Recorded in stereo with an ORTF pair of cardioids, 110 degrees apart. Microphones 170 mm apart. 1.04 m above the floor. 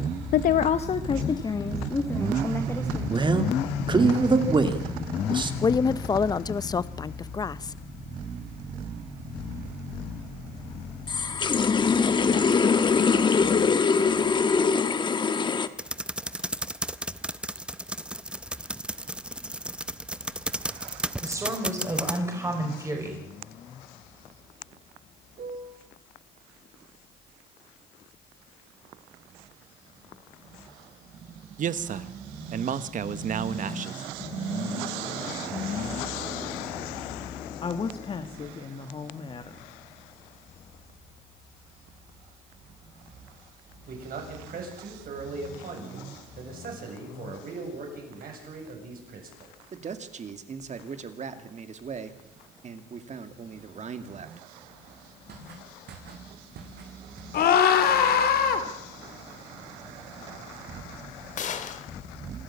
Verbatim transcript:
But there were also Presbyterians, Lutherans, and Methodists. Well, clear the way. William had fallen onto a soft bank of grass. The storm was of uncommon fury. Yes, sir, and Moscow is now in ashes. I was passive in the whole matter. We cannot impress too thoroughly upon you the necessity for a real working mastery of these principles. The Dutch cheese, inside which a rat had made his way, and we found only the rind left. Ah!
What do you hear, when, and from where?
0.3 s a woman speaking: 60° left, 0.7 m; by 3.0 s 10° left, 2.5 m
3.1 s a man speaking: 25° right, 2.5 m
5.6 s a woman speaking: 25° left, 0.7 m
11.1 s a running tap: 25° left, 1.2 m
15.8 s typing on a keyboard: 5° right, 0.6 m
21.2 s a woman speaking: 15° right, 5 m
25.4 s a piano: 50° right, 1.6 m
31.6 s a man speaking: 50° right, 1.3 m
37.6 s a woman speaking: 30° left, 1.5 m
43.9 s a man speaking: 55° right, 7.5 m
49.7 s a man speaking: 40° right, 2.5 m
55.3 s footsteps: 70° right, 4.5 m
57.3 s a scream: 60° left, 3 m
61.4 s a gunshot: 45° left, 2 m